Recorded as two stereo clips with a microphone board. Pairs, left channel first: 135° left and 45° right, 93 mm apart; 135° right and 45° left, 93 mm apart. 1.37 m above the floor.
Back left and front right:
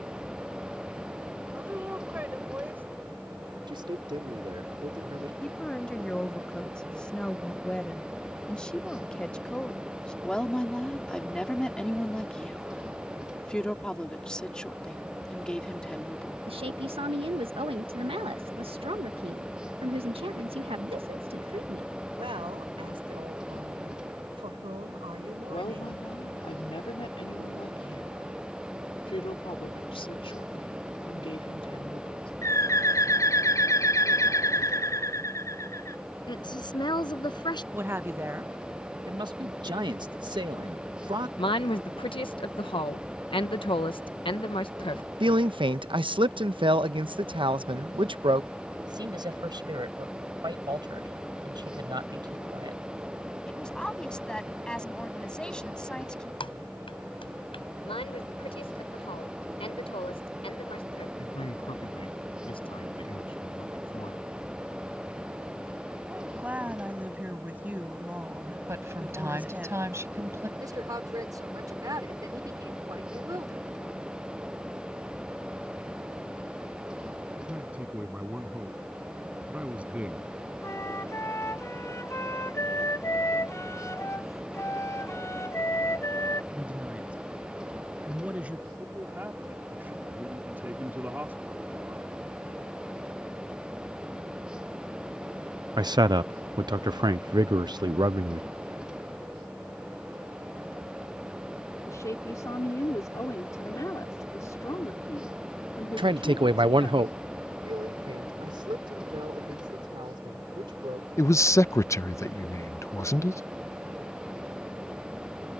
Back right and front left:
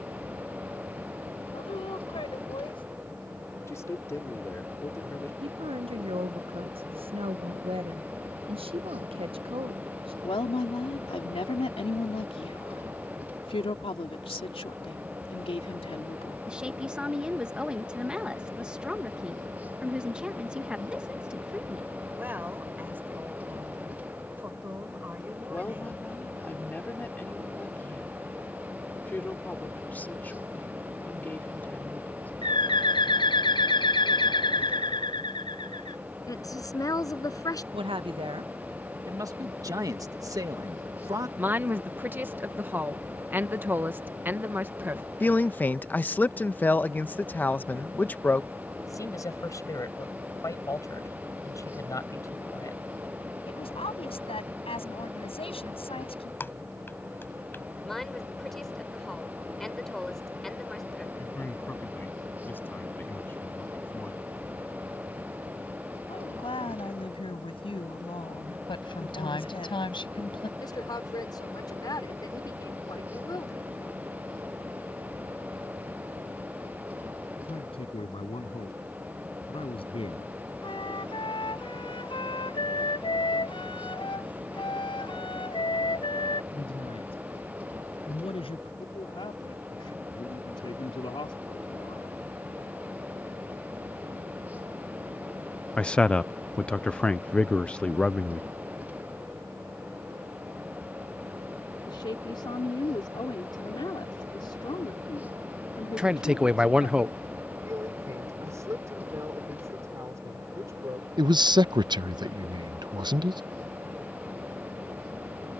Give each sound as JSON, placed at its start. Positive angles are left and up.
{"t": 1.5, "sound": "a woman speaking", "azimuth_deg": -115}
{"t": 3.7, "sound": "a man speaking", "azimuth_deg": -75}
{"t": 5.4, "sound": "a woman speaking", "azimuth_deg": 55}
{"t": 10.2, "sound": "a woman speaking", "azimuth_deg": -145}
{"t": 16.5, "sound": "a woman speaking", "azimuth_deg": -35}
{"t": 22.2, "sound": "a woman speaking", "azimuth_deg": -25}
{"t": 25.5, "sound": "a woman speaking", "azimuth_deg": 150}
{"t": 32.4, "sound": "a bird", "azimuth_deg": -170}
{"t": 36.3, "sound": "a woman speaking", "azimuth_deg": 175}
{"t": 37.7, "sound": "a woman speaking", "azimuth_deg": 20}
{"t": 39.1, "sound": "a man speaking", "azimuth_deg": -5}
{"t": 41.4, "sound": "a woman speaking", "azimuth_deg": 115}
{"t": 45.2, "sound": "a man speaking", "azimuth_deg": -65}
{"t": 48.9, "sound": "a man speaking", "azimuth_deg": -85}
{"t": 53.5, "sound": "a woman speaking", "azimuth_deg": -145}
{"t": 56.4, "sound": "typing on a keyboard", "azimuth_deg": 155}
{"t": 57.9, "sound": "a woman speaking", "azimuth_deg": 135}
{"t": 61.2, "sound": "a man speaking", "azimuth_deg": 155}
{"t": 66.1, "sound": "a woman speaking", "azimuth_deg": -115}
{"t": 68.7, "sound": "a woman speaking", "azimuth_deg": -105}
{"t": 70.6, "sound": "a woman speaking", "azimuth_deg": -90}
{"t": 77.4, "sound": "a man speaking", "azimuth_deg": -120}
{"t": 80.6, "sound": "a flute", "azimuth_deg": -165}
{"t": 86.5, "sound": "a man speaking", "azimuth_deg": -120}
{"t": 88.8, "sound": "a man speaking", "azimuth_deg": -115}
{"t": 95.8, "sound": "a man speaking", "azimuth_deg": -60}
{"t": 101.9, "sound": "a woman speaking", "azimuth_deg": -170}
{"t": 106.0, "sound": "a man speaking", "azimuth_deg": -35}
{"t": 107.6, "sound": "a man speaking", "azimuth_deg": -15}
{"t": 111.2, "sound": "a man speaking", "azimuth_deg": 80}